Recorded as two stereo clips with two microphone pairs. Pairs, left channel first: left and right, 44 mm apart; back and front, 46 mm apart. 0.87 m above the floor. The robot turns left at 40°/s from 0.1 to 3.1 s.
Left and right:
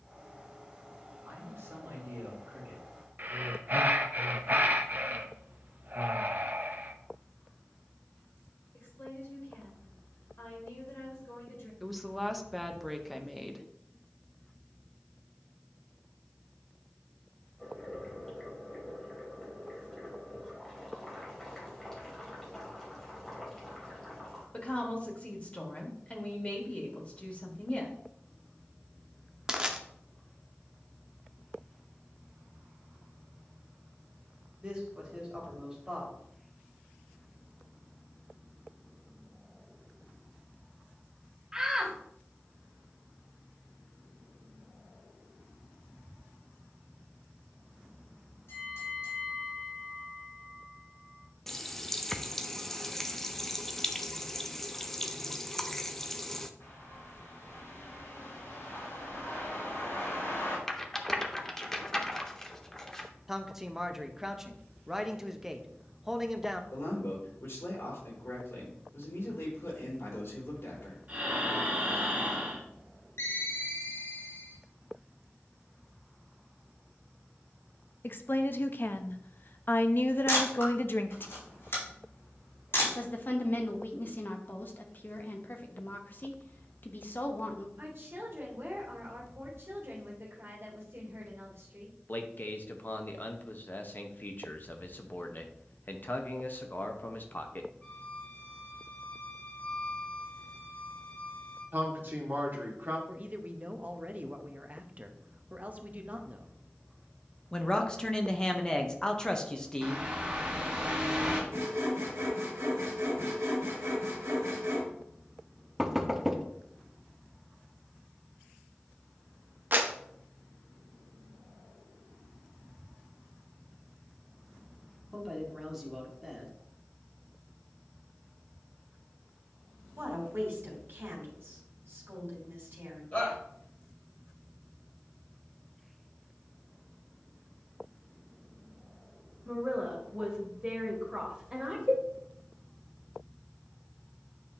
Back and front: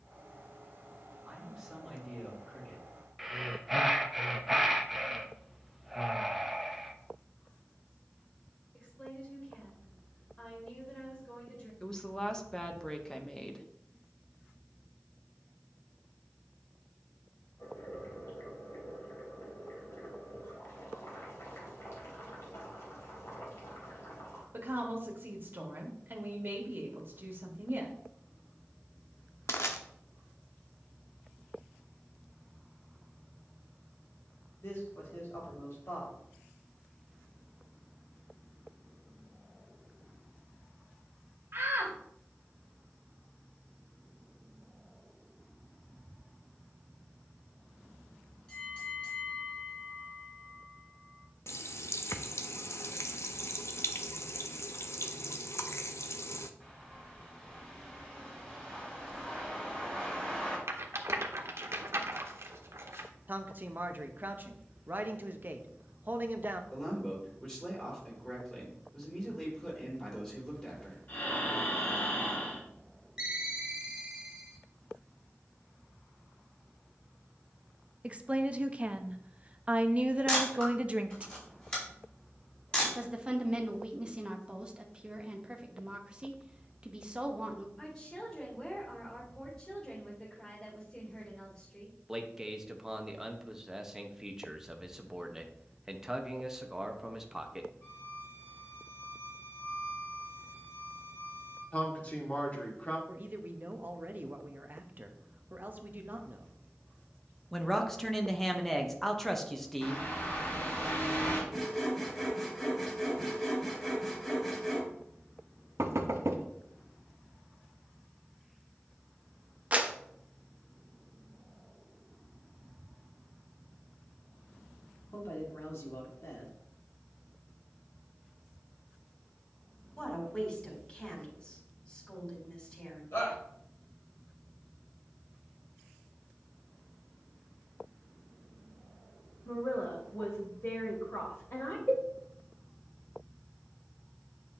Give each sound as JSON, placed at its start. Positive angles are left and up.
{"t": 1.2, "sound": "a man speaking", "azimuth_deg": -70, "distance_m": 3.5}
{"t": 3.2, "sound": "breathing", "azimuth_deg": -90, "distance_m": 0.7}
{"t": 8.7, "sound": "a woman speaking", "azimuth_deg": 120, "distance_m": 4.0}
{"t": 11.8, "sound": "a woman speaking", "azimuth_deg": -170, "distance_m": 0.7}
{"t": 17.6, "sound": "boiling", "azimuth_deg": 175, "distance_m": 3.0}
{"t": 24.5, "sound": "a woman speaking", "azimuth_deg": 35, "distance_m": 1.5}
{"t": 29.5, "sound": "crushing", "azimuth_deg": -160, "distance_m": 0.9}
{"t": 34.6, "sound": "a man speaking", "azimuth_deg": -155, "distance_m": 3.5}
{"t": 41.5, "sound": "a shout", "azimuth_deg": -15, "distance_m": 1.6}
{"t": 48.5, "sound": "a bell", "azimuth_deg": 115, "distance_m": 4.0}
{"t": 51.5, "sound": "a running tap", "azimuth_deg": 175, "distance_m": 0.6}
{"t": 56.6, "sound": "a bird", "azimuth_deg": 110, "distance_m": 3.5}
{"t": 60.7, "sound": "a rattle", "azimuth_deg": 15, "distance_m": 0.9}
{"t": 63.3, "sound": "a man speaking", "azimuth_deg": -10, "distance_m": 0.7}
{"t": 66.7, "sound": "a man speaking", "azimuth_deg": 105, "distance_m": 4.0}
{"t": 71.1, "sound": "breathing", "azimuth_deg": -140, "distance_m": 3.0}
{"t": 73.2, "sound": "a ringtone", "azimuth_deg": 75, "distance_m": 1.5}
{"t": 78.0, "sound": "a woman speaking", "azimuth_deg": 60, "distance_m": 0.6}
{"t": 80.3, "sound": "a camera shutter", "azimuth_deg": 115, "distance_m": 4.0}
{"t": 83.0, "sound": "a woman speaking", "azimuth_deg": 65, "distance_m": 1.0}
{"t": 87.8, "sound": "a woman speaking", "azimuth_deg": -115, "distance_m": 3.0}
{"t": 92.1, "sound": "a man speaking", "azimuth_deg": 80, "distance_m": 0.9}
{"t": 97.8, "sound": "a violin", "azimuth_deg": 150, "distance_m": 2.0}
{"t": 101.7, "sound": "a man speaking", "azimuth_deg": -125, "distance_m": 2.0}
{"t": 103.1, "sound": "a man speaking", "azimuth_deg": -40, "distance_m": 0.8}
{"t": 107.5, "sound": "a man speaking", "azimuth_deg": 125, "distance_m": 0.8}
{"t": 109.8, "sound": "a bird", "azimuth_deg": -145, "distance_m": 2.0}
{"t": 111.5, "sound": "sawing", "azimuth_deg": -95, "distance_m": 2.5}
{"t": 115.8, "sound": "knocking", "azimuth_deg": -5, "distance_m": 0.7}
{"t": 119.7, "sound": "a clap", "azimuth_deg": -55, "distance_m": 0.7}
{"t": 125.1, "sound": "a man speaking", "azimuth_deg": -170, "distance_m": 2.0}
{"t": 130.0, "sound": "a woman speaking", "azimuth_deg": -115, "distance_m": 3.0}
{"t": 133.1, "sound": "a shout", "azimuth_deg": 150, "distance_m": 3.5}
{"t": 139.4, "sound": "a woman speaking", "azimuth_deg": -160, "distance_m": 3.0}
{"t": 141.9, "sound": "a cowbell", "azimuth_deg": -65, "distance_m": 0.9}